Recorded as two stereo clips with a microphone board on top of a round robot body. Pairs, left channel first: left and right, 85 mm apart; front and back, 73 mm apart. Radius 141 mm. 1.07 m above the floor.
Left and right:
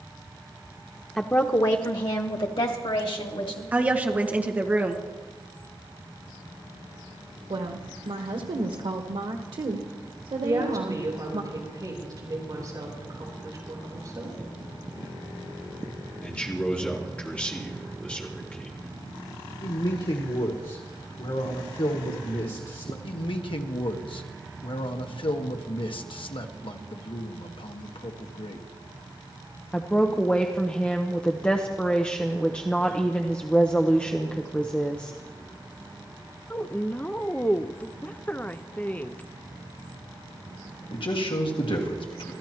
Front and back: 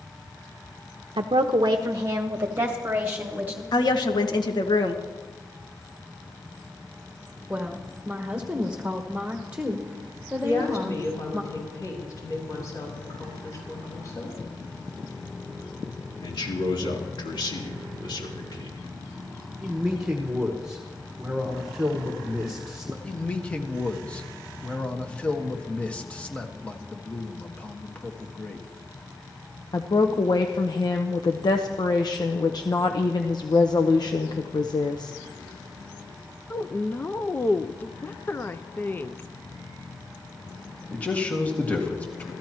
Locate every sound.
1.2 s a woman speaking: 175° left, 0.6 m; by 3.6 s 105° left, 2.5 m
3.7 s a woman speaking: 15° right, 1.9 m
7.5 s a woman speaking: 105° right, 1.4 m
10.4 s a woman speaking: 40° right, 6.5 m
16.2 s a man speaking: 15° left, 3.5 m
19.6 s a man speaking: 100° left, 1.7 m
23.1 s a man speaking: 75° left, 1.6 m
29.7 s a woman speaking: 15° left, 1.1 m
36.5 s a woman speaking: 40° left, 0.7 m
40.9 s a man speaking: 70° left, 2 m